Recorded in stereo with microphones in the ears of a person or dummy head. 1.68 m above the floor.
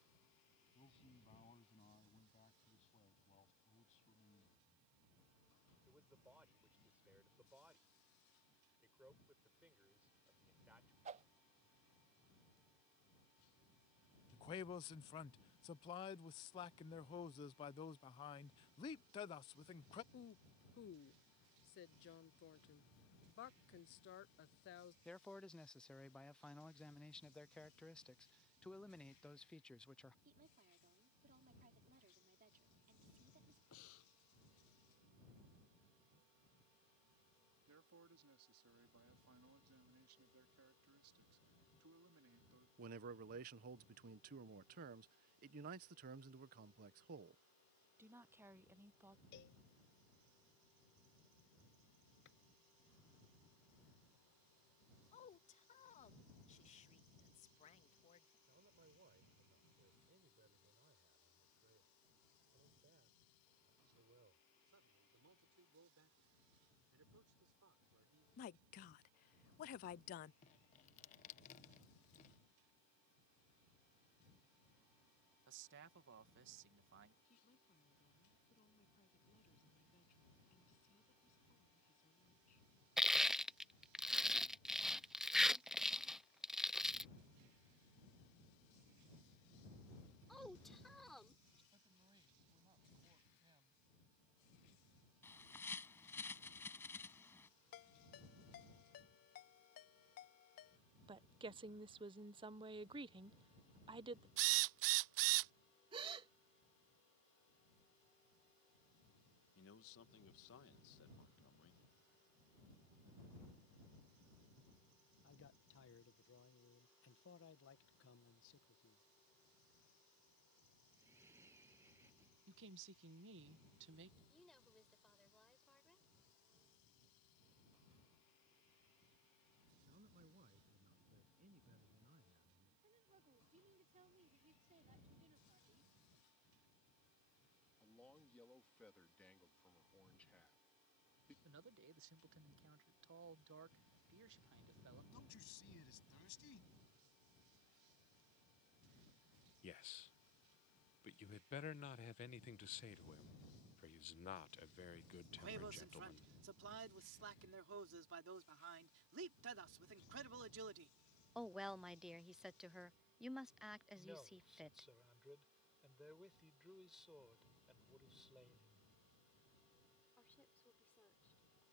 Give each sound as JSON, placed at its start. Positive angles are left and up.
{"t": 0.8, "sound": "a man speaking", "side_deg": 35}
{"t": 5.9, "sound": "a man speaking", "side_deg": -5}
{"t": 11.1, "sound": "a whoosh", "side_deg": -40}
{"t": 14.3, "sound": "a man speaking", "side_deg": 25}
{"t": 20.1, "sound": "a woman speaking", "side_deg": 55}
{"t": 25.1, "sound": "a man speaking", "side_deg": 5}
{"t": 30.2, "sound": "a woman speaking", "side_deg": -45}
{"t": 33.7, "sound": "breathing", "side_deg": 80}
{"t": 37.7, "sound": "a man speaking", "side_deg": -85}
{"t": 42.8, "sound": "a man speaking", "side_deg": -45}
{"t": 48.0, "sound": "a woman speaking", "side_deg": -10}
{"t": 49.3, "sound": "a cowbell", "side_deg": 60}
{"t": 52.2, "sound": "a drawer", "side_deg": 70}
{"t": 55.1, "sound": "a woman speaking", "side_deg": 40}
{"t": 58.5, "sound": "a man speaking", "side_deg": -55}
{"t": 64.7, "sound": "a man speaking", "side_deg": -90}
{"t": 68.4, "sound": "a woman speaking", "side_deg": 45}
{"t": 70.4, "sound": "dripping", "side_deg": 40}
{"t": 75.5, "sound": "a man speaking", "side_deg": -65}
{"t": 77.2, "sound": "a woman speaking", "side_deg": 45}
{"t": 83.0, "sound": "crushing", "side_deg": 0}
{"t": 90.3, "sound": "a woman speaking", "side_deg": 5}
{"t": 91.7, "sound": "a woman speaking", "side_deg": -25}
{"t": 95.2, "sound": "a bird", "side_deg": 15}
{"t": 97.7, "sound": "a ringtone", "side_deg": 50}
{"t": 101.1, "sound": "a woman speaking", "side_deg": -25}
{"t": 104.4, "sound": "a drill", "side_deg": -70}
{"t": 105.9, "sound": "a gasp", "side_deg": -30}
{"t": 109.5, "sound": "a man speaking", "side_deg": 75}
{"t": 115.2, "sound": "a man speaking", "side_deg": 70}
{"t": 120.9, "sound": "breathing", "side_deg": -15}
{"t": 122.5, "sound": "a woman speaking", "side_deg": -65}
{"t": 124.3, "sound": "a woman speaking", "side_deg": 0}
{"t": 129.9, "sound": "a man speaking", "side_deg": -45}
{"t": 132.8, "sound": "a woman speaking", "side_deg": -40}
{"t": 137.8, "sound": "a man speaking", "side_deg": 5}
{"t": 141.4, "sound": "a man speaking", "side_deg": -70}
{"t": 145.1, "sound": "a man speaking", "side_deg": 75}
{"t": 149.6, "sound": "a man speaking", "side_deg": 45}
{"t": 155.3, "sound": "a man speaking", "side_deg": -70}
{"t": 161.3, "sound": "a woman speaking", "side_deg": -5}
{"t": 163.9, "sound": "a man speaking", "side_deg": -5}
{"t": 170.2, "sound": "a woman speaking", "side_deg": 10}